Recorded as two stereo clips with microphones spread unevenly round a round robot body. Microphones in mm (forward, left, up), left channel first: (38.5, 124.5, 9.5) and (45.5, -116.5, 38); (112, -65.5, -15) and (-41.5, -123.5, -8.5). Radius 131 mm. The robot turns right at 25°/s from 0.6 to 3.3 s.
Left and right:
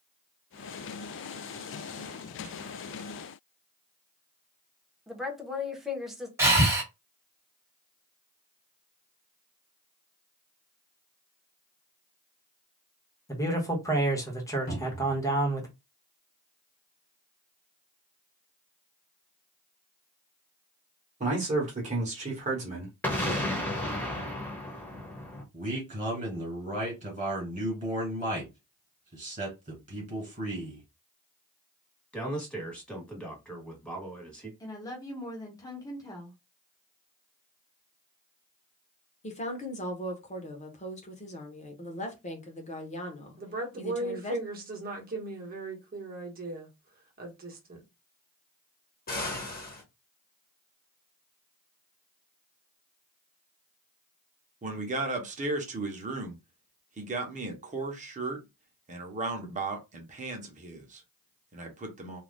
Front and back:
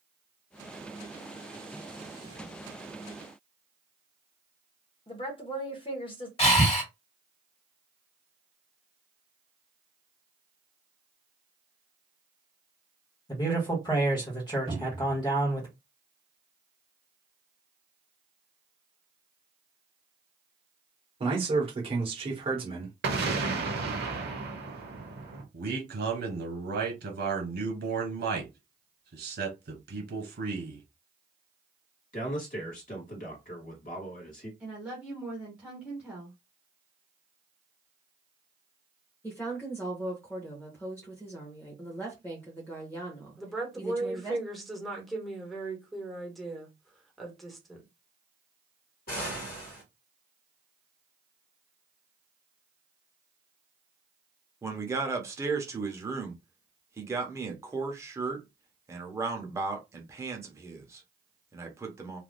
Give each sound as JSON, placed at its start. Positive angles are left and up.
{"t": 5.1, "sound": "a woman speaking", "azimuth_deg": 10, "distance_m": 0.9}
{"t": 6.4, "sound": "breathing", "azimuth_deg": -5, "distance_m": 1.6}
{"t": 13.3, "sound": "a man speaking", "azimuth_deg": 45, "distance_m": 1.1}
{"t": 14.7, "sound": "a cupboard door", "azimuth_deg": 135, "distance_m": 1.8}
{"t": 21.2, "sound": "a man speaking", "azimuth_deg": -135, "distance_m": 1.1}
{"t": 23.0, "sound": "an explosion", "azimuth_deg": 170, "distance_m": 0.6}
{"t": 25.5, "sound": "a man speaking", "azimuth_deg": -150, "distance_m": 2.0}
{"t": 32.1, "sound": "a man speaking", "azimuth_deg": 10, "distance_m": 1.6}
{"t": 34.6, "sound": "a woman speaking", "azimuth_deg": 125, "distance_m": 0.8}
{"t": 39.2, "sound": "a woman speaking", "azimuth_deg": 85, "distance_m": 0.9}
{"t": 43.4, "sound": "a woman speaking", "azimuth_deg": -65, "distance_m": 1.1}
{"t": 49.1, "sound": "an explosion", "azimuth_deg": 50, "distance_m": 1.4}
{"t": 54.6, "sound": "a man speaking", "azimuth_deg": -105, "distance_m": 0.8}